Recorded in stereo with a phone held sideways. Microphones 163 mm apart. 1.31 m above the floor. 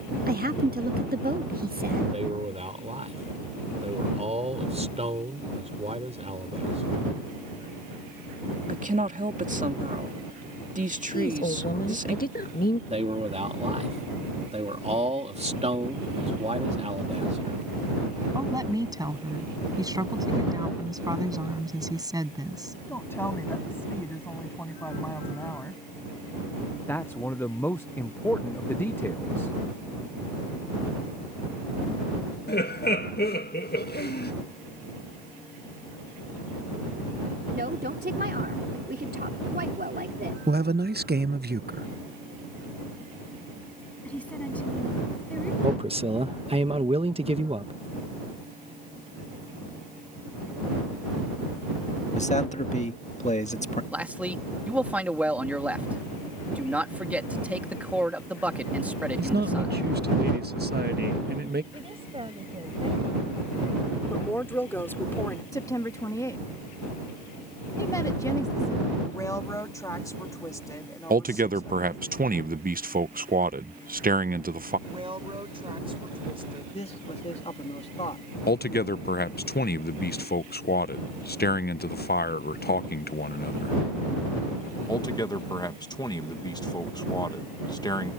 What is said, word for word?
I happened to look at the boat, he said. They were without life. They were all of stone as white as alabaster. I cannot help it somehow. These trees... Please, old woman, this... I did not mean... They were without life. They were all of stone as white as alabaster. Oh, let me tell her. He struggled to get down from his father's arms as he said this. Don't tell me that the speed is only twenty-five miles an hour. That's one of the most important of the details. No, don't take my arm. We can talk quite well like this. We'll have a nice game of euchre. But he said unto me, Oh, Priscilla, I am unwilling to give you up. Misanthropy plays its part. Lastly, you will find a well on your left. Do not forget to take the cord of the bucket and spread it in the sun. It's not much used in lady society, and it makes... It is fairly good. But more drill goes were pouring. September twenty-eighth. We met at Jennings this morning. Railroad tracks were twisted. And altogether, perhaps twenty of the beast folk squatted, staring into the fire. Railroad tracks were twisted. This was his uppermost thought. Altogether, perhaps twenty of the beast folk squatted, staring into the fire or talking to one another. Altogether, perhaps twenty of the beast folk squatted, staring...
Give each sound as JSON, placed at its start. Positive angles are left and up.
{"t": 0.3, "sound": "a woman speaking", "side_deg": -70}
{"t": 2.1, "sound": "a man speaking", "side_deg": -40}
{"t": 8.7, "sound": "a woman speaking", "side_deg": -50}
{"t": 11.1, "sound": "a woman speaking", "side_deg": 65}
{"t": 12.9, "sound": "a man speaking", "side_deg": -40}
{"t": 18.4, "sound": "a woman speaking", "side_deg": -25}
{"t": 22.9, "sound": "a woman speaking", "side_deg": 15}
{"t": 26.9, "sound": "a man speaking", "side_deg": 15}
{"t": 32.5, "sound": "laughter", "side_deg": 80}
{"t": 37.5, "sound": "a woman speaking", "side_deg": -85}
{"t": 40.5, "sound": "a man speaking", "side_deg": -80}
{"t": 44.0, "sound": "a woman speaking", "side_deg": 10}
{"t": 45.6, "sound": "a man speaking", "side_deg": -35}
{"t": 52.1, "sound": "a man speaking", "side_deg": 45}
{"t": 53.9, "sound": "a man speaking", "side_deg": -10}
{"t": 59.2, "sound": "a man speaking", "side_deg": -80}
{"t": 61.7, "sound": "a woman speaking", "side_deg": -35}
{"t": 64.1, "sound": "a woman speaking", "side_deg": 15}
{"t": 65.5, "sound": "a woman speaking", "side_deg": 20}
{"t": 69.1, "sound": "a woman speaking", "side_deg": 20}
{"t": 71.1, "sound": "a man speaking", "side_deg": -60}
{"t": 74.9, "sound": "a woman speaking", "side_deg": -35}
{"t": 76.7, "sound": "a man speaking", "side_deg": 40}
{"t": 78.5, "sound": "a man speaking", "side_deg": 75}
{"t": 84.9, "sound": "a man speaking", "side_deg": 25}